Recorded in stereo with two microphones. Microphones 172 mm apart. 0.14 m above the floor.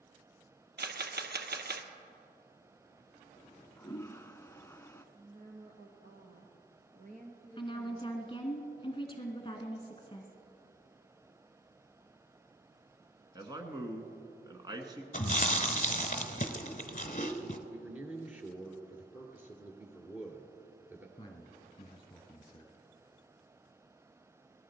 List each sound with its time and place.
0.8 s a camera shutter: 75° right (ahead or behind), 0.8 m
3.4 s a toilet flushing: 15° left (ahead or behind), 0.6 m
5.2 s a woman speaking: 55° right (ahead or behind), 1.9 m
7.6 s a woman speaking: 30° left (ahead or behind), 1.4 m
13.3 s a man speaking: 25° right (ahead or behind), 1.2 m
15.1 s chewing: 45° left (ahead or behind), 0.8 m
17.7 s a man speaking: 10° right (ahead or behind), 1.7 m
21.2 s a man speaking: 25° left (ahead or behind), 1.8 m